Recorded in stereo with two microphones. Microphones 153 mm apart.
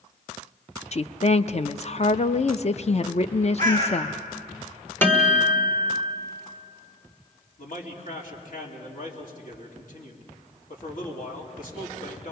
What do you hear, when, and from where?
0.9 s a woman speaking: 50° left (ahead or behind), 0.5 m
3.6 s a bird: 35° left (ahead or behind), 5 m
5.0 s a guitar: 15° left (ahead or behind), 1.9 m
7.6 s a man speaking: 65° left (ahead or behind), 3 m